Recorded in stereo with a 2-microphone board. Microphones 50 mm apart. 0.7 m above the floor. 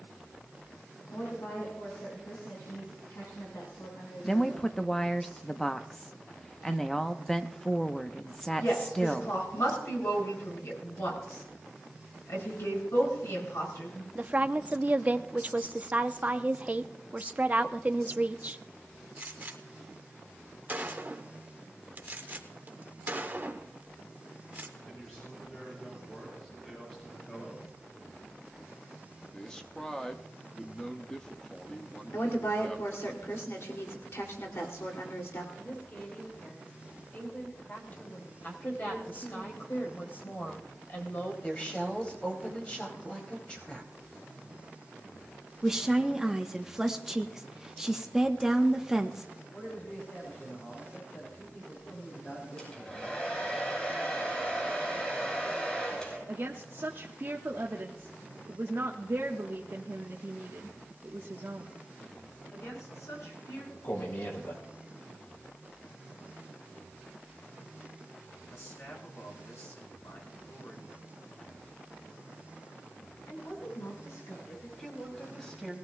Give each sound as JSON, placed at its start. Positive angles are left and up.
{"t": 1.1, "sound": "a woman speaking", "side_deg": 80, "distance_m": 4.5}
{"t": 4.2, "sound": "a woman speaking", "side_deg": 10, "distance_m": 0.7}
{"t": 8.6, "sound": "a woman speaking", "side_deg": 70, "distance_m": 6.5}
{"t": 14.2, "sound": "a woman speaking", "side_deg": -30, "distance_m": 0.6}
{"t": 19.2, "sound": "a gunshot", "side_deg": -35, "distance_m": 0.9}
{"t": 24.9, "sound": "a man speaking", "side_deg": 30, "distance_m": 7.0}
{"t": 29.3, "sound": "a man speaking", "side_deg": 20, "distance_m": 1.1}
{"t": 32.1, "sound": "a woman speaking", "side_deg": 65, "distance_m": 2.5}
{"t": 35.5, "sound": "a woman speaking", "side_deg": 40, "distance_m": 5.0}
{"t": 38.4, "sound": "a woman speaking", "side_deg": 45, "distance_m": 4.0}
{"t": 41.4, "sound": "a woman speaking", "side_deg": 25, "distance_m": 4.5}
{"t": 45.6, "sound": "a woman speaking", "side_deg": -10, "distance_m": 0.8}
{"t": 49.5, "sound": "a man speaking", "side_deg": 40, "distance_m": 7.5}
{"t": 52.6, "sound": "a hair dryer", "side_deg": 20, "distance_m": 9.5}
{"t": 56.3, "sound": "a woman speaking", "side_deg": -60, "distance_m": 1.1}
{"t": 62.5, "sound": "a woman speaking", "side_deg": 80, "distance_m": 8.0}
{"t": 63.8, "sound": "a man speaking", "side_deg": 60, "distance_m": 5.0}
{"t": 68.5, "sound": "a man speaking", "side_deg": 65, "distance_m": 6.5}
{"t": 73.3, "sound": "a woman speaking", "side_deg": 85, "distance_m": 5.0}
{"t": 74.8, "sound": "a woman speaking", "side_deg": 15, "distance_m": 5.0}